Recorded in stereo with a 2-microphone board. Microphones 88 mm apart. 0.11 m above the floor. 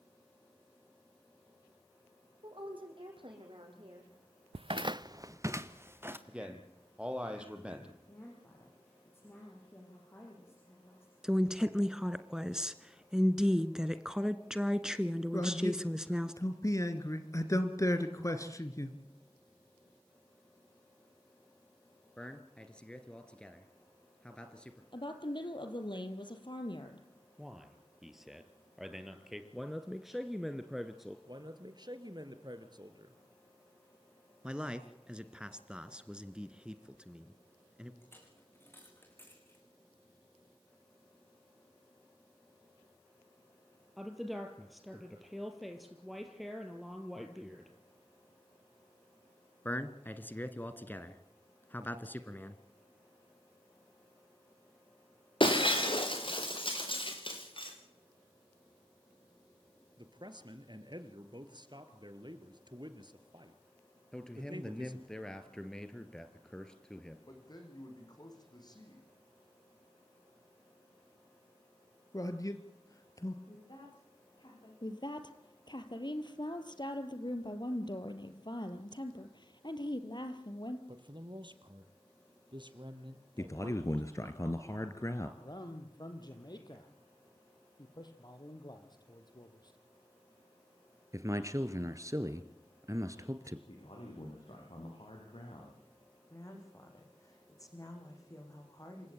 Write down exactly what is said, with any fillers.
Who owns an airplane around here? Again, all eyes were bent. Though intently hot it was, indeed, that it caught a dry tree under which Roger, Jason was now... Don't be angry. I don't dare to question you. Vern, I disagree with you altogether. How about the super... About the middle of the lane was a farmyard. Why? He said. Are they not capable? Why not make Shaggy Man the private soldier? Why not make Shaggy Man the private soldier? My life, as it passed thus, was indeed hateful to me, and it... Out of the darkness started a pale face with white hair and a long white beard. Vern, I disagree with you altogether. How about the Superman? The pressman and editor both stopped their labors to witness a fight. Though to but him the nymph thereafter made her death a curse to him. But then you would be close to the sea. Rod, you don't... With that, Catherine flounced out of the room by one door in a violent temper, and he laughed and went... But for the most part, this remnant... He thought he was going to strike on the hard ground. From, from Jamaica. He pushed bottle and glass towards Wolverstone. If my children are silly, I must hope to... He thought he was going to strike on the hard ground. Grandfather, it's now I feel how hard it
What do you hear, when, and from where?
2.4 s a woman speaking: 60° right (ahead or behind), 6 m
4.5 s footsteps: 80° right, 0.5 m; by 6.2 s 25° right (ahead or behind), 2 m
6.3 s a man speaking: 10° right (ahead or behind), 3.5 m
8.1 s a woman speaking: 25° left (ahead or behind), 5.5 m
11.2 s a woman speaking: 5° right (ahead or behind), 1.1 m
15.3 s a man speaking: 35° left (ahead or behind), 2 m
22.2 s a man speaking: 10° left (ahead or behind), 2 m
24.9 s a woman speaking: 55° left (ahead or behind), 3 m
27.4 s a man speaking: 5° right (ahead or behind), 3 m
29.5 s a man speaking: centre (ahead or behind), 1.3 m
31.3 s a man speaking: 50° right (ahead or behind), 2 m
34.4 s a man speaking: 10° right (ahead or behind), 1.3 m
38.0 s a dropped coin: 25° left (ahead or behind), 5 m
44.0 s a woman speaking: centre (ahead or behind), 2.5 m
49.6 s a man speaking: 20° left (ahead or behind), 1.4 m
55.4 s breaking glass: 65° left (ahead or behind), 4 m
60.0 s a man speaking: 50° right (ahead or behind), 2 m
64.1 s a man speaking: 5° left (ahead or behind), 2.5 m
67.3 s a man speaking: 45° left (ahead or behind), 6.5 m
72.1 s a man speaking: 35° left (ahead or behind), 1.9 m
73.5 s a woman speaking: 55° left (ahead or behind), 9.5 m
74.8 s a woman speaking: 55° left (ahead or behind), 2.5 m
80.9 s a man speaking: 55° right (ahead or behind), 2.5 m
83.4 s a man speaking: 35° left (ahead or behind), 1.5 m
85.4 s a man speaking: 45° left (ahead or behind), 3.5 m
91.1 s a man speaking: 35° right (ahead or behind), 1.7 m
93.7 s a man speaking: 80° left, 7 m
96.3 s a woman speaking: 35° left (ahead or behind), 7 m